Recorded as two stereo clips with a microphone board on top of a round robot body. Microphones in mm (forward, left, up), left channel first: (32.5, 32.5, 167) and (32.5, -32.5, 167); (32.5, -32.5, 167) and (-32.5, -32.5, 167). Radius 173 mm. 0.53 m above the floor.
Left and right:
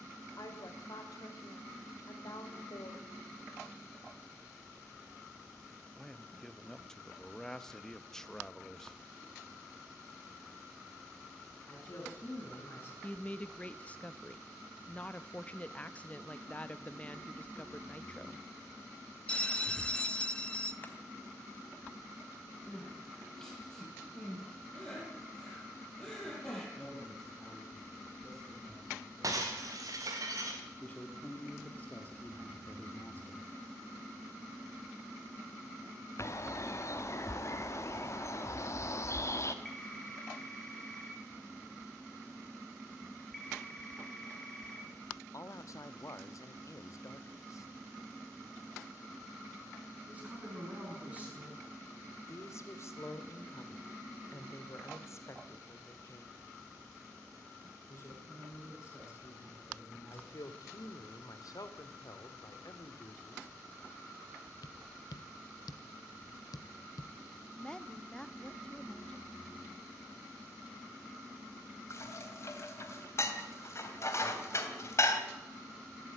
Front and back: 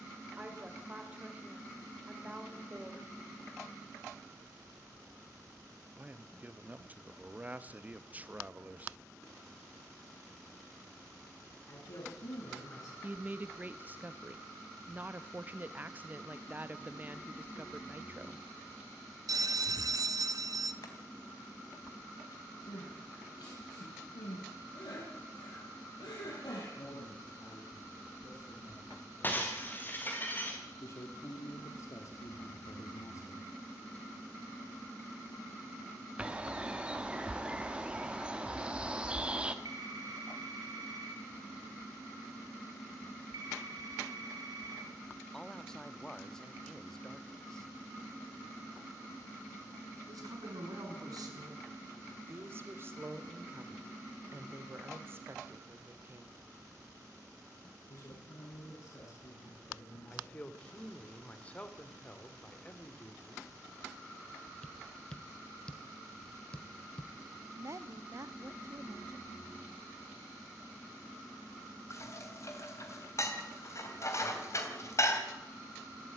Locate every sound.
0.4 s a woman speaking: 110° left, 3.5 m
5.9 s a man speaking: 160° left, 1.3 m
11.7 s a man speaking: 30° left, 9 m
13.0 s a woman speaking: 140° left, 0.9 m
19.3 s a bell: 165° left, 1.2 m
20.8 s chopping: 30° left, 3 m
22.7 s crying: 10° left, 9 m
26.8 s a man speaking: 5° left, 8 m
29.2 s breaking glass: 60° right, 5 m
30.8 s a man speaking: 30° left, 2.5 m
36.2 s a bird: 110° left, 1.7 m
39.6 s a phone ringing: 175° left, 5 m
45.3 s a man speaking: 80° left, 1.2 m
50.1 s a woman speaking: 160° right, 7.5 m
52.3 s a woman speaking: 130° left, 2.5 m
57.9 s a man speaking: 45° left, 8.5 m
60.1 s a man speaking: 70° left, 2 m
64.6 s tapping: 80° left, 1.2 m
67.5 s a woman speaking: 165° left, 1.1 m
71.9 s dishes clattering: 45° left, 3 m